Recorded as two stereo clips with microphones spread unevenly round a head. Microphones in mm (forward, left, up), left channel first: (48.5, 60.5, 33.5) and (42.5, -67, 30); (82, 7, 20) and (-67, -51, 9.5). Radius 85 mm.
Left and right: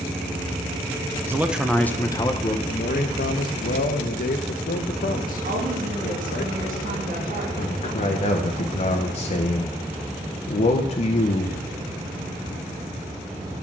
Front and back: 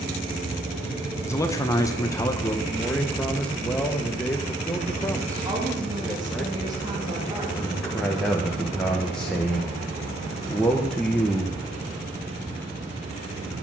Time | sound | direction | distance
1.2 | a man speaking | 45° right | 0.7 m
2.7 | a man speaking | 105° left | 0.7 m
5.5 | a woman speaking | 95° right | 1.8 m
7.6 | a man speaking | 110° left | 0.6 m